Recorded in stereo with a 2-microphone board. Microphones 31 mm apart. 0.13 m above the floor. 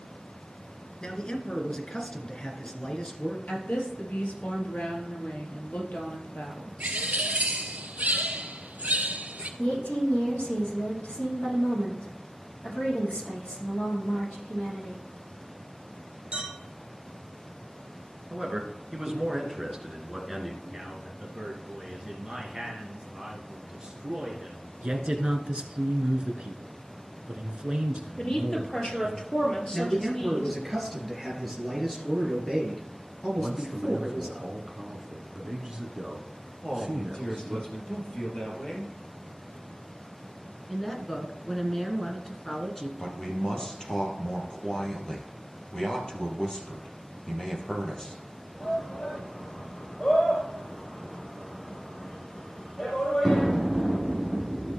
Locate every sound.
1.0 s a man speaking: 30° left (ahead or behind), 1.6 m
3.5 s a woman speaking: 65° left (ahead or behind), 3.5 m
6.8 s a bird: 60° right (ahead or behind), 2.5 m
9.6 s a woman speaking: 55° left (ahead or behind), 5 m
16.3 s a clink: 30° right (ahead or behind), 3.5 m
18.3 s a man speaking: 20° right (ahead or behind), 1.9 m
20.6 s a man speaking: 30° right (ahead or behind), 2 m
24.8 s a man speaking: 40° right (ahead or behind), 1.3 m
28.2 s a woman speaking: 30° left (ahead or behind), 2 m
29.7 s a man speaking: centre (ahead or behind), 2.5 m
33.4 s a man speaking: 25° right (ahead or behind), 1.2 m
36.6 s a man speaking: 40° left (ahead or behind), 3 m
40.7 s a woman speaking: 20° left (ahead or behind), 1.6 m
43.0 s a man speaking: 30° left (ahead or behind), 3 m
48.5 s a shout: 40° left (ahead or behind), 3 m
53.2 s an explosion: 15° left (ahead or behind), 2.5 m